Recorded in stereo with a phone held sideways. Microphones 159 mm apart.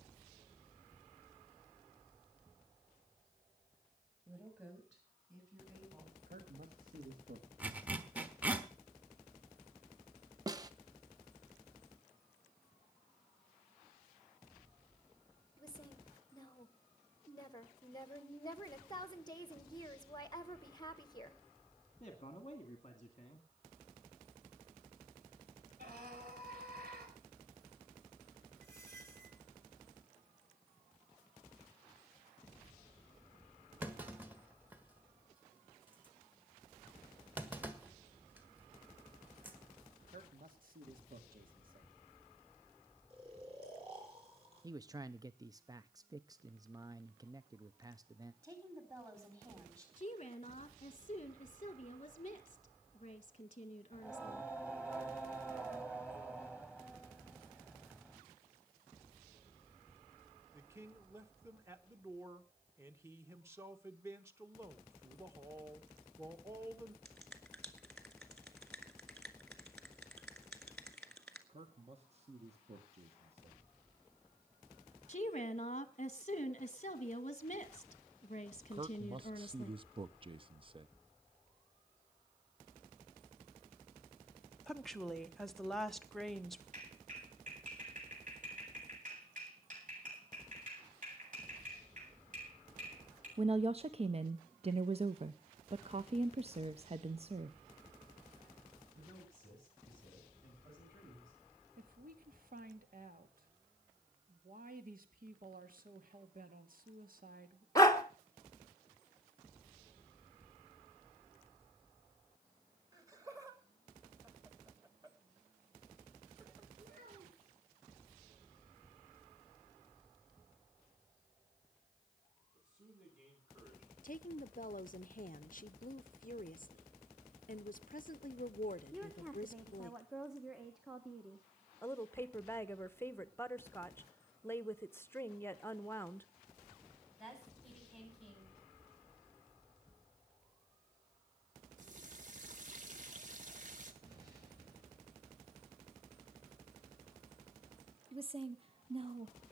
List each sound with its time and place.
4.3 s a woman speaking: 15° right (ahead or behind), 6.5 m; by 6.2 s 30° right (ahead or behind), 7 m
6.3 s a man speaking: 65° right (ahead or behind), 1.5 m
7.6 s a zipper: 10° right (ahead or behind), 1.2 m
10.5 s a snare drum: 25° right (ahead or behind), 0.7 m
15.6 s a woman speaking: 25° left (ahead or behind), 1.3 m
22.0 s a man speaking: 35° left (ahead or behind), 2 m
25.8 s a scream: 75° right (ahead or behind), 7 m
28.6 s a squeak: 20° left (ahead or behind), 2 m
33.8 s a clunk: 10° right (ahead or behind), 1.5 m
40.1 s a man speaking: 60° right (ahead or behind), 2.5 m
43.1 s snoring: 40° right (ahead or behind), 5 m
44.6 s a man speaking: 25° right (ahead or behind), 0.5 m
48.4 s a woman speaking: 20° right (ahead or behind), 4 m
50.0 s a woman speaking: 40° left (ahead or behind), 1.7 m
53.9 s singing: 10° right (ahead or behind), 2 m
60.5 s a man speaking: 15° right (ahead or behind), 1.3 m
67.0 s a finger snap: 5° left (ahead or behind), 1.8 m
71.5 s a man speaking: 40° right (ahead or behind), 1.5 m
75.1 s a woman speaking: 45° left (ahead or behind), 1.3 m
78.7 s a man speaking: 35° right (ahead or behind), 0.6 m
84.7 s a woman speaking: centre (ahead or behind), 1.0 m
86.7 s a clap: 55° right (ahead or behind), 9 m
93.4 s a woman speaking: 40° right (ahead or behind), 0.6 m
99.0 s a man speaking: 20° right (ahead or behind), 10 m
101.8 s a woman speaking: 60° right (ahead or behind), 1.8 m
107.8 s a dog barking: 25° left (ahead or behind), 1.5 m
112.9 s laughter: 25° right (ahead or behind), 3 m
116.8 s a child speaking: 60° right (ahead or behind), 3.5 m
122.5 s a man speaking: 10° right (ahead or behind), 10 m
124.0 s a woman speaking: 60° left (ahead or behind), 0.6 m
128.9 s a woman speaking: 5° right (ahead or behind), 1.4 m
131.8 s a woman speaking: 15° left (ahead or behind), 0.7 m
137.2 s a woman speaking: centre (ahead or behind), 9 m
141.8 s a running tap: 50° right (ahead or behind), 1.4 m
144.0 s an explosion: 25° right (ahead or behind), 5.5 m
148.1 s a woman speaking: 35° right (ahead or behind), 1.1 m